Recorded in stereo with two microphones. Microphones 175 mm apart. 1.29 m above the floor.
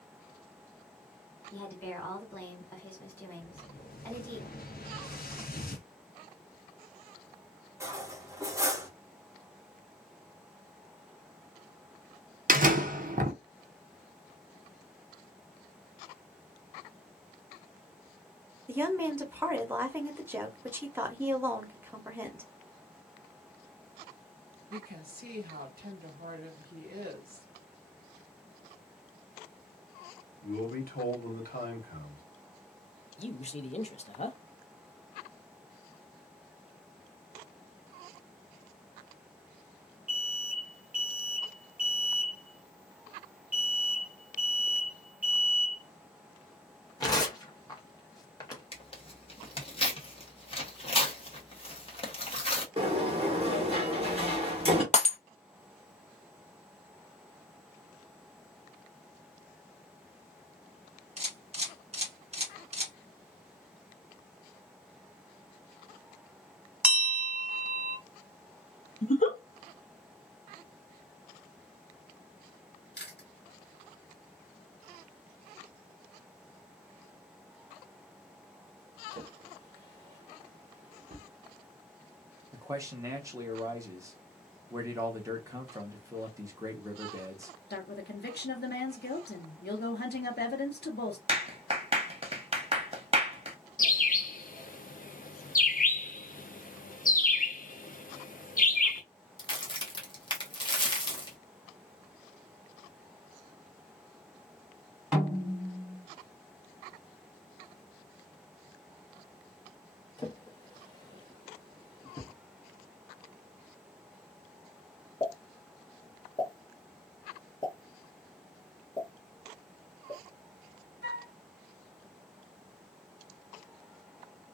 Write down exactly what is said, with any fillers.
He had to bear all the blame of his misdoings, and indeed, the young man departed, laughing at the joke which he thought he alone could comprehend. You can see how tender-hearted he is. You will be told when the time comes. You see the interest, huh? The question naturally arises, where did all the dirt come from to fill up these great riverbeds? Start with a conviction of the man's guilt, and you'll go hunting up evidence to bolster.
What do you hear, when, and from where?
1.5 s a woman speaking: 10° left (ahead or behind), 1.5 m
3.4 s an explosion: 60° left (ahead or behind), 0.7 m
7.8 s cutlery clinking: 15° right (ahead or behind), 0.6 m
12.5 s a door slam: 50° right (ahead or behind), 0.5 m
18.7 s a woman speaking: 15° right (ahead or behind), 0.7 m
24.7 s a woman speaking: 55° right (ahead or behind), 1.3 m
30.4 s a man speaking: 55° left (ahead or behind), 1.1 m
33.2 s a man speaking: 40° left (ahead or behind), 0.6 m
40.1 s an alarm: 50° right (ahead or behind), 0.8 m
47.0 s tearing paper: 20° left (ahead or behind), 0.8 m
48.7 s tearing paper: 35° left (ahead or behind), 0.9 m
52.8 s a sliding door: 35° right (ahead or behind), 1.0 m
54.9 s breaking glass: 40° left (ahead or behind), 0.6 m
61.2 s a camera shutter: 35° right (ahead or behind), 1.1 m
66.8 s a bell: 5° right (ahead or behind), 0.8 m
69.0 s a giggle: 45° left (ahead or behind), 0.7 m
73.0 s chewing: 70° left (ahead or behind), 1.3 m
79.1 s a drawer: 40° right (ahead or behind), 1.2 m
82.5 s a man speaking: 20° right (ahead or behind), 0.8 m
87.7 s a woman speaking: 70° left (ahead or behind), 0.8 m
91.3 s a clap: 35° right (ahead or behind), 0.7 m
93.8 s a bird: 50° left (ahead or behind), 0.5 m
99.4 s a crack: 30° left (ahead or behind), 0.8 m
105.1 s a snare drum: 5° right (ahead or behind), 1.7 m
110.2 s a drawer: 25° left (ahead or behind), 0.7 m
115.2 s a pop: 20° left (ahead or behind), 0.9 m
121.0 s a flute: 80° right, 0.7 m